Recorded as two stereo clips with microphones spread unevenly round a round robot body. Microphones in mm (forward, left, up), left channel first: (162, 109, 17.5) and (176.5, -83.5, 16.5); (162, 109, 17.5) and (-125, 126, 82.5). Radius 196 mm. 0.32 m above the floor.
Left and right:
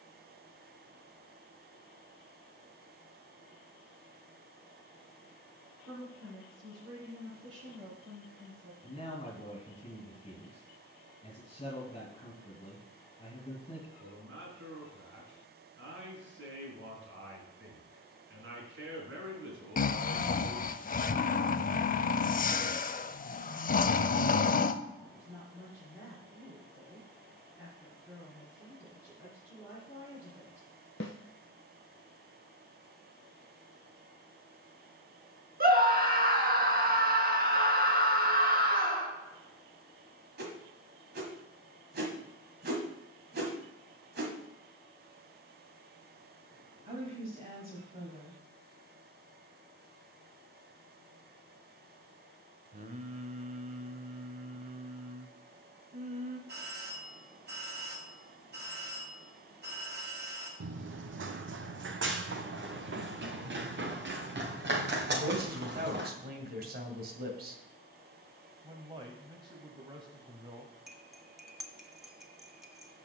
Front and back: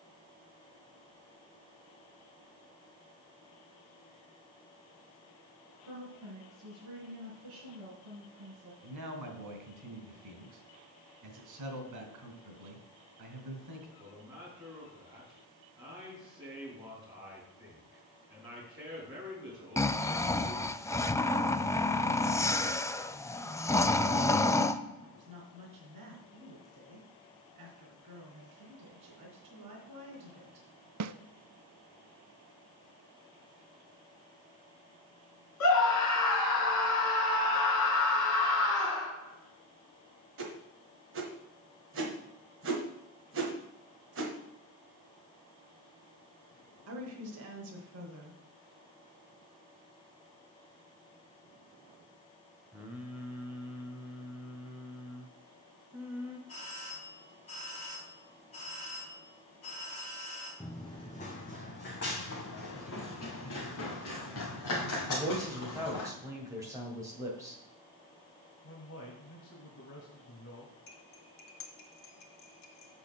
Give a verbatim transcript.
Harold Cummings was reading an official note from the prince of... Now, my boy, continued the Phoenix, as it settled back comfortably, I have been thinking... For the matter of that, I say what I think, and I care very little... There's not much in that, you would say, after throwing a fleet of gibbets to rifle our gibbet. I refused to answer further. Mm. Mm. The voices without explained their soundless lips. One might mix it with the rest of the milk.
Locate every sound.
5.8 s a woman speaking: 135° right, 4 m
8.8 s a man speaking: 160° left, 2.5 m
14.0 s a man speaking: 100° right, 4.5 m
19.8 s snoring: 65° left, 0.6 m
25.0 s a woman speaking: 170° right, 3.5 m
31.0 s a snare drum: 150° left, 0.5 m
35.6 s a scream: 45° right, 3.5 m
40.4 s a whoosh: 125° right, 1.2 m
46.9 s a woman speaking: 145° right, 1.4 m
52.7 s singing: 85° right, 0.8 m
56.5 s a doorbell: 65° right, 3.5 m
60.6 s running footsteps: 95° right, 0.7 m; by 66.1 s 55° right, 3.5 m
65.1 s a man speaking: 95° right, 2.0 m
68.6 s a man speaking: 25° right, 1.6 m
70.9 s cutlery clinking: 5° left, 2 m